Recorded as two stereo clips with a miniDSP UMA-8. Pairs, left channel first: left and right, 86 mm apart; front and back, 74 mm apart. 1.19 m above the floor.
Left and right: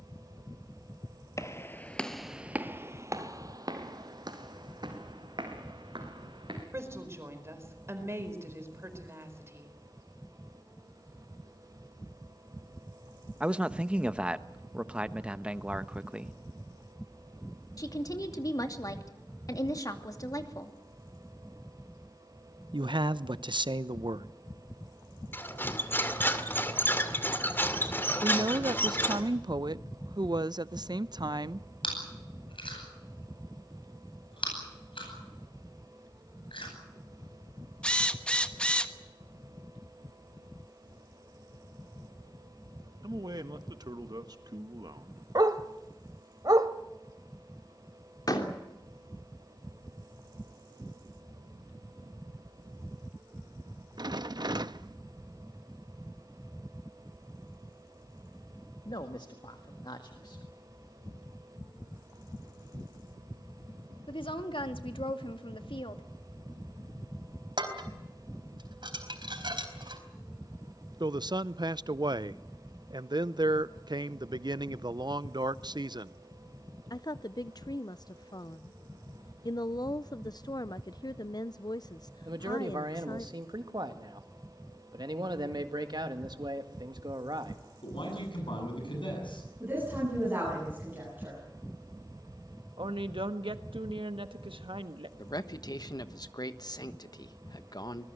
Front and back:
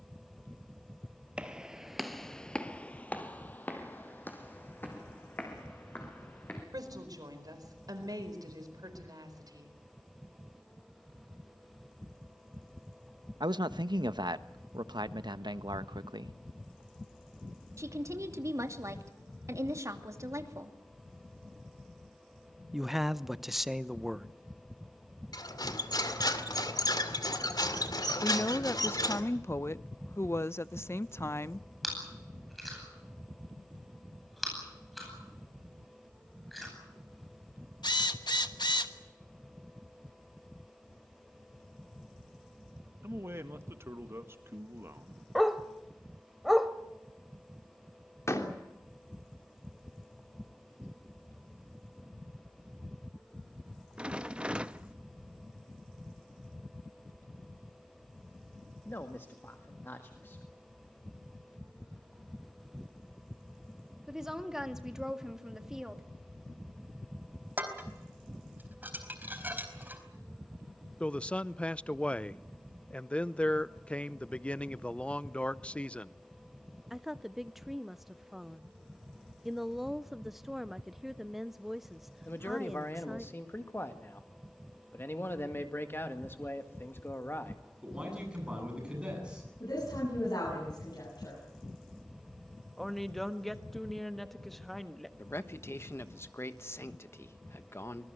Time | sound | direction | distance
1.4 | footsteps | 110° left | 1.5 m
6.7 | a woman speaking | 150° right | 4.5 m
13.4 | a man speaking | 165° right | 1.0 m
17.8 | a woman speaking | 135° left | 2.5 m
22.7 | a man speaking | 95° right | 0.9 m
25.3 | cutlery clinking | 25° left | 2 m
28.2 | a woman speaking | 55° right | 0.6 m
31.8 | chewing | 90° left | 10 m
37.8 | a drill | 10° left | 1.4 m
43.0 | a man speaking | 125° right | 1.8 m
45.4 | a dog barking | 90° right | 1.3 m
48.3 | a door slam | 50° left | 3 m
54.0 | a rattle | 105° right | 0.7 m
58.9 | a man speaking | 60° left | 1.6 m
64.1 | a woman speaking | 100° left | 1.9 m
67.6 | dishes clattering | 115° right | 4.5 m
71.0 | a man speaking | 70° right | 0.7 m
76.9 | a woman speaking | 95° left | 0.5 m
82.2 | a man speaking | 60° right | 2 m
87.8 | a man speaking | 105° left | 8.5 m
89.6 | a woman speaking | 20° right | 9 m
92.8 | a woman speaking | 85° right | 1.4 m
95.2 | a man speaking | 55° left | 1.3 m